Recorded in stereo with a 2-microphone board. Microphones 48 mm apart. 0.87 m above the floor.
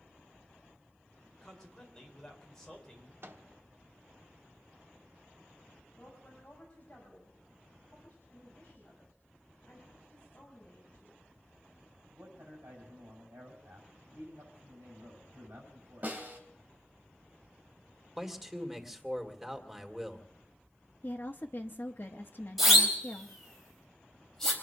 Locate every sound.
1.4 s a man speaking: 15° left (ahead or behind), 4 m
3.2 s a microwave: 55° right (ahead or behind), 1.3 m
6.0 s a woman speaking: 30° left (ahead or behind), 5 m
12.1 s a man speaking: 65° right (ahead or behind), 6 m
16.0 s a snare drum: 40° right (ahead or behind), 3 m
18.2 s a man speaking: 10° right (ahead or behind), 2.0 m
21.0 s a woman speaking: 50° left (ahead or behind), 0.9 m
22.6 s a siren: 5° right (ahead or behind), 4 m; by 24.5 s 10° left (ahead or behind), 4 m